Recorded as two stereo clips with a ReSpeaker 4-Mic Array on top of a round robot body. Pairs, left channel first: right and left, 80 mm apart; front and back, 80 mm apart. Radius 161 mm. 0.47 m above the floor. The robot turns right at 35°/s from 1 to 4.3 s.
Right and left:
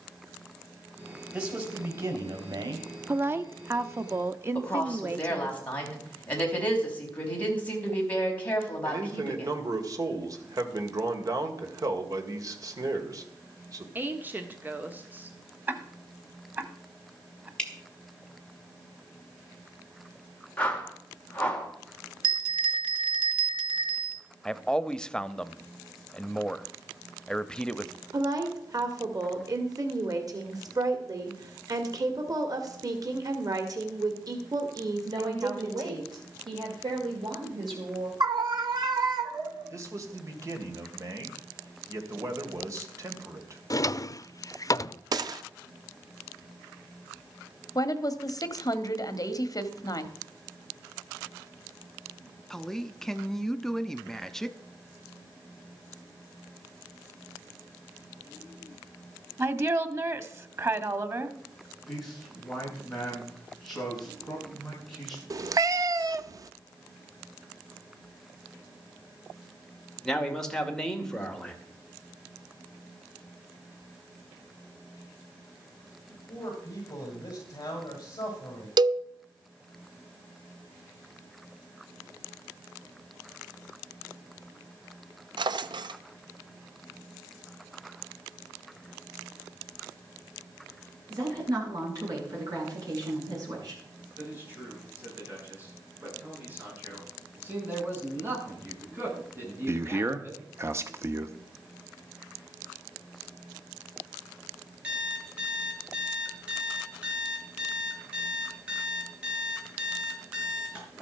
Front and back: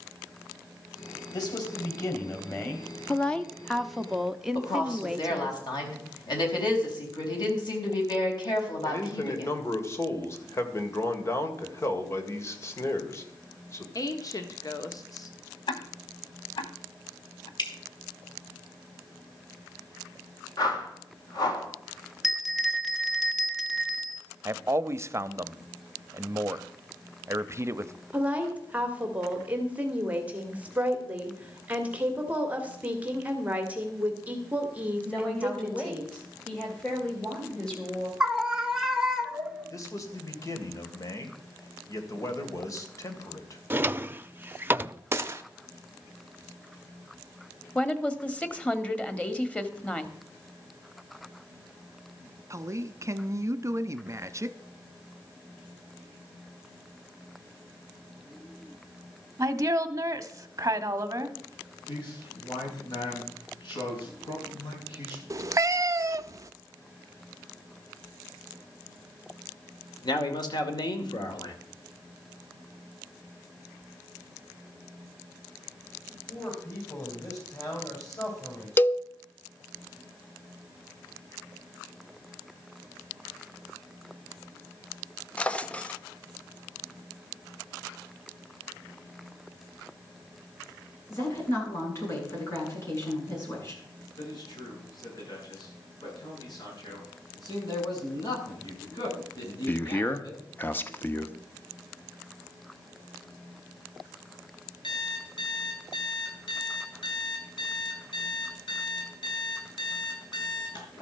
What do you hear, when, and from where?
1.3 s a man speaking: 15° left, 3.5 m; by 2.9 s 65° left, 3.5 m
3.1 s a woman speaking: 60° left, 1.2 m; by 5.5 s 105° left, 1.2 m
4.5 s a woman speaking: 20° right, 5 m
8.8 s a man speaking: 50° left, 2.5 m
13.9 s a woman speaking: 25° left, 1.5 m
15.7 s ticking: 25° left, 1.0 m
17.6 s dripping: 15° right, 2.5 m
20.6 s a whoosh: 20° right, 2.5 m
22.2 s a bell: 90° left, 0.8 m
24.4 s a man speaking: 165° right, 0.9 m
28.1 s a woman speaking: 115° left, 2.5 m
35.0 s a woman speaking: 80° left, 2.5 m
38.2 s a scream: 100° left, 2 m
39.7 s a man speaking: 45° left, 2.5 m
43.7 s a drawer: 120° right, 0.6 m
45.1 s a gunshot: 120° left, 0.7 m
47.8 s a woman speaking: 70° right, 1.7 m
52.5 s a man speaking: 175° right, 1.1 m
59.4 s a woman speaking: 135° left, 1.7 m
61.9 s a man speaking: 5° right, 8.5 m
65.3 s a cat meowing: 130° left, 0.5 m
70.0 s a man speaking: 10° right, 2.5 m
76.1 s a man speaking: 45° right, 7.5 m
78.8 s a cowbell: 65° left, 0.7 m
85.4 s a drawer: 75° left, 0.7 m
91.1 s a woman speaking: 50° left, 8.5 m
94.2 s a man speaking: 25° left, 8.5 m
97.3 s a man speaking: 30° left, 6 m
99.7 s a man speaking: 55° left, 1.2 m
104.8 s an alarm clock: 15° left, 5 m